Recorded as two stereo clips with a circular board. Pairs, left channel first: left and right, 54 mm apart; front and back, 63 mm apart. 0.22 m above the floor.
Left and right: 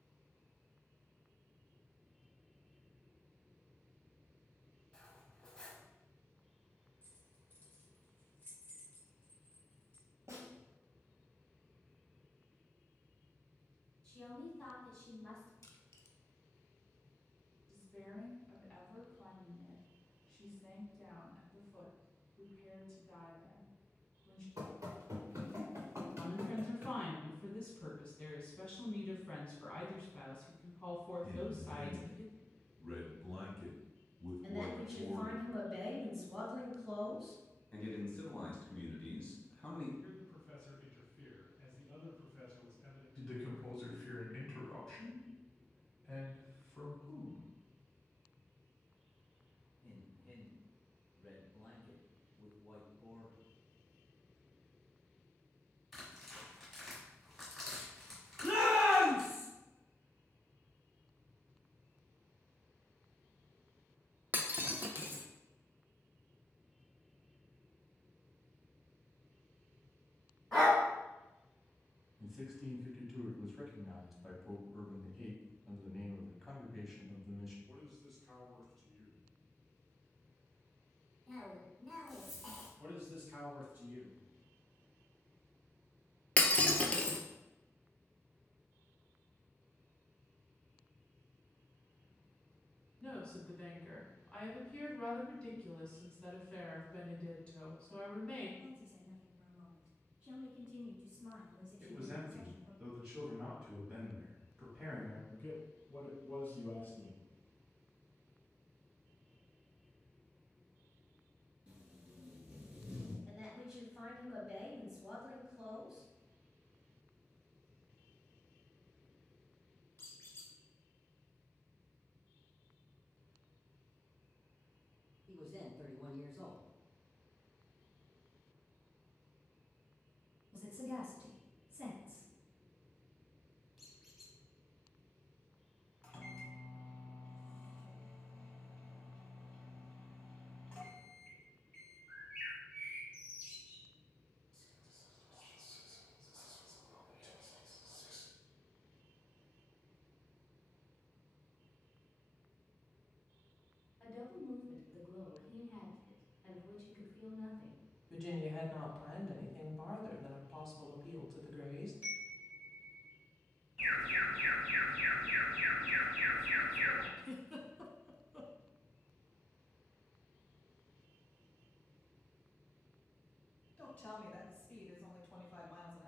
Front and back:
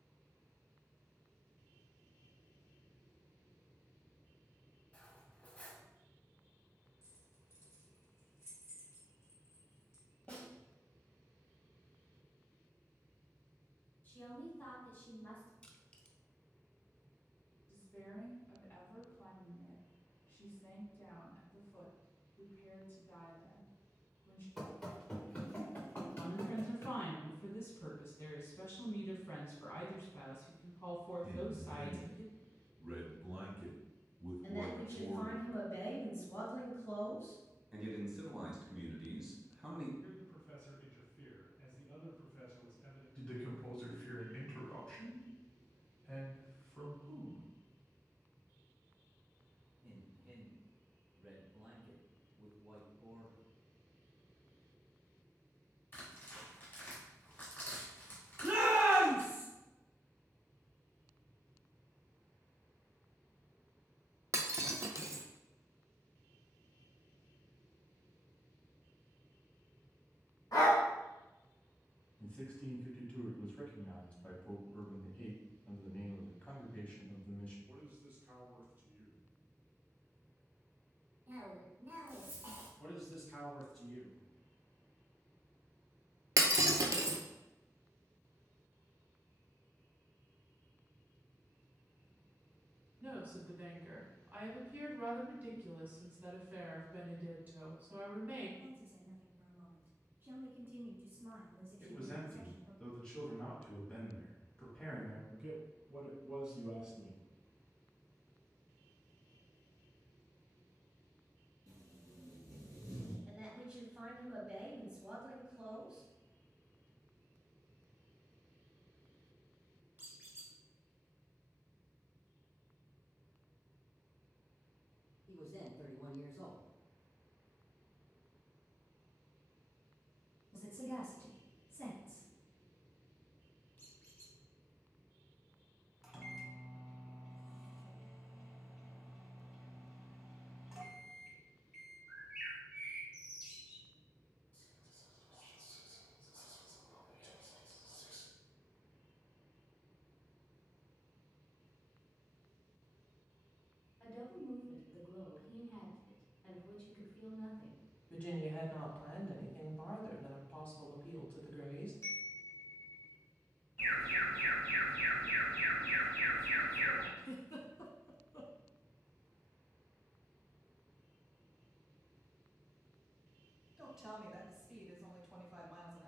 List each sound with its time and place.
4.9 s cutlery clinking: 35° left, 0.6 m
7.0 s keys jangling: 30° left, 1.6 m
10.3 s a snare drum: 65° right, 1.2 m
14.0 s a woman speaking: 25° left, 1.6 m
15.6 s crushing: 70° left, 0.5 m
17.7 s a woman speaking: 15° left, 1.8 m
24.6 s running footsteps: 90° right, 1.0 m; by 27.0 s 35° right, 1.6 m
26.2 s a woman speaking: 30° left, 1.7 m
31.2 s a man speaking: 170° left, 1.3 m
34.4 s a woman speaking: 5° right, 1.4 m
37.7 s a man speaking: 115° left, 1.0 m
40.0 s a man speaking: 30° left, 1.8 m
43.1 s a man speaking: 35° left, 1.5 m
49.8 s a man speaking: 130° left, 1.3 m
55.9 s tearing paper: 5° left, 1.3 m
58.4 s a shout: 160° right, 1.4 m
64.3 s breaking glass: 140° right, 0.5 m
70.5 s a dog barking: 5° left, 1.9 m
72.2 s a man speaking: 5° right, 1.1 m
77.7 s a man speaking: straight behind, 1.2 m
81.3 s a cough: straight behind, 1.2 m
82.8 s a man speaking: 80° right, 1.7 m
86.4 s breaking glass: 155° left, 0.5 m
93.0 s a woman speaking: 155° left, 1.7 m
98.6 s a woman speaking: 150° right, 2.0 m
101.8 s a man speaking: 35° right, 1.3 m
105.3 s a man speaking: 115° left, 1.2 m
111.7 s tape being pulled: 20° right, 0.9 m
113.3 s a woman speaking: 145° right, 1.1 m
120.0 s a squeak: 130° left, 0.7 m
125.3 s a man speaking: 10° right, 2.0 m
130.5 s a woman speaking: 35° right, 1.9 m
133.8 s a squeak: 5° right, 0.7 m
136.0 s a microwave: 115° left, 1.0 m
142.1 s a bird: 125° right, 0.8 m
144.5 s whispering: 25° left, 1.4 m
154.0 s a woman speaking: 25° left, 1.2 m
158.1 s a woman speaking: 15° left, 1.0 m
162.0 s a chime: 25° right, 1.5 m
163.8 s an alarm: 5° right, 1.9 m
167.2 s a giggle: straight ahead, 0.5 m
173.8 s a woman speaking: 110° left, 1.0 m